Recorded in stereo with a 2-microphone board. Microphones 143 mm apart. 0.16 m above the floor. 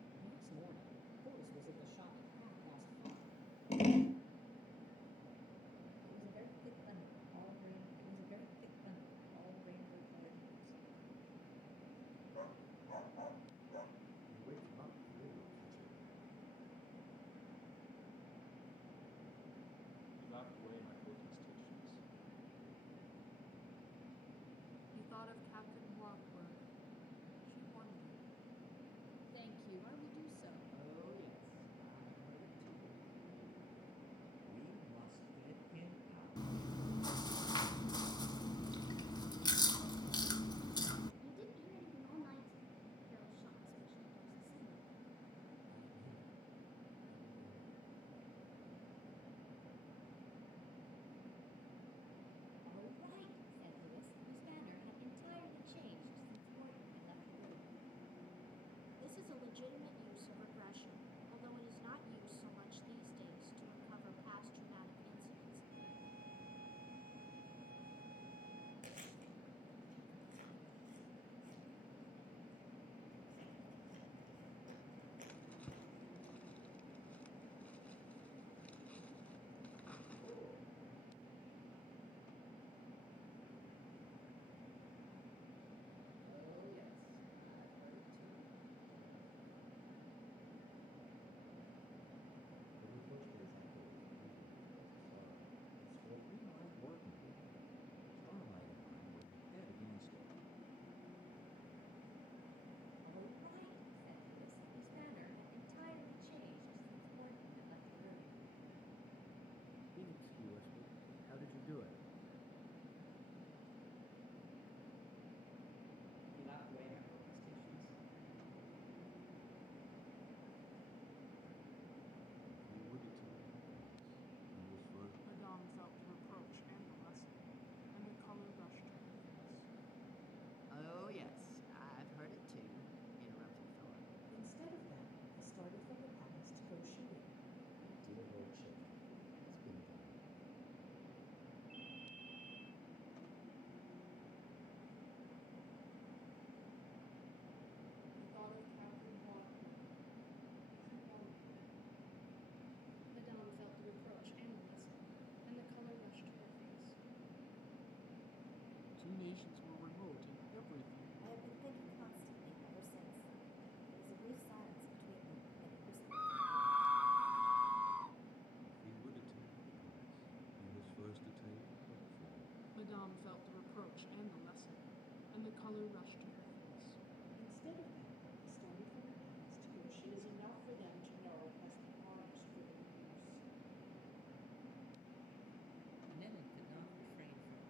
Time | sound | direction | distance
0.1 | a man speaking | 30° right (ahead or behind) | 3.5 m
3.0 | scissors | 45° left (ahead or behind) | 4.5 m
6.0 | a woman speaking | 65° right (ahead or behind) | 7.5 m
8.0 | a woman speaking | 50° right (ahead or behind) | 3.5 m
12.3 | a dog barking | 55° left (ahead or behind) | 2.5 m
14.3 | a man speaking | 25° right (ahead or behind) | 6.5 m
20.2 | a man speaking | 30° left (ahead or behind) | 4.5 m
24.9 | a woman speaking | 15° left (ahead or behind) | 2 m
29.3 | a woman speaking | 25° left (ahead or behind) | 3 m
30.7 | a woman speaking | 40° right (ahead or behind) | 1.6 m
34.5 | a man speaking | 65° right (ahead or behind) | 3.5 m
36.4 | chewing | 30° left (ahead or behind) | 0.8 m
41.2 | a woman speaking | 5° right (ahead or behind) | 2.5 m
45.7 | a man speaking | 80° right | 6 m
52.6 | a woman speaking | 65° right (ahead or behind) | 4.5 m
59.0 | a woman speaking | 35° right (ahead or behind) | 1.9 m
65.7 | a violin | 90° right | 9.5 m
68.8 | chewing | 60° right (ahead or behind) | 10 m
75.3 | a drawer | 10° left (ahead or behind) | 1.0 m
80.2 | a man speaking | 10° left (ahead or behind) | 8 m
86.2 | a woman speaking | 80° right | 7.5 m
92.8 | a man speaking | 50° right (ahead or behind) | 4.5 m
96.3 | a man speaking | 15° left (ahead or behind) | 2 m
103.0 | a woman speaking | 80° right | 7 m
110.0 | a man speaking | 15° left (ahead or behind) | 1.9 m
116.4 | a man speaking | 10° right (ahead or behind) | 4 m
122.5 | a man speaking | 25° right (ahead or behind) | 1.5 m
125.2 | a woman speaking | 20° left (ahead or behind) | 1.0 m
130.7 | a woman speaking | 5° left (ahead or behind) | 1.5 m
134.3 | a woman speaking | 15° left (ahead or behind) | 7 m
137.8 | a man speaking | 70° right (ahead or behind) | 7 m
141.7 | a ringtone | 60° right (ahead or behind) | 3.5 m
148.2 | a woman speaking | 55° right (ahead or behind) | 9.5 m
153.1 | a woman speaking | 65° right (ahead or behind) | 3.5 m
158.8 | a man speaking | 35° left (ahead or behind) | 1.4 m
161.2 | a woman speaking | 15° left (ahead or behind) | 5.5 m
166.1 | a scream | 10° right (ahead or behind) | 1.3 m
168.7 | a man speaking | 5° left (ahead or behind) | 2.5 m
172.7 | a woman speaking | 30° left (ahead or behind) | 1.8 m
177.4 | a woman speaking | 35° left (ahead or behind) | 4.5 m
180.0 | a woman speaking | 55° right (ahead or behind) | 5 m
186.1 | a man speaking | 70° right (ahead or behind) | 2.5 m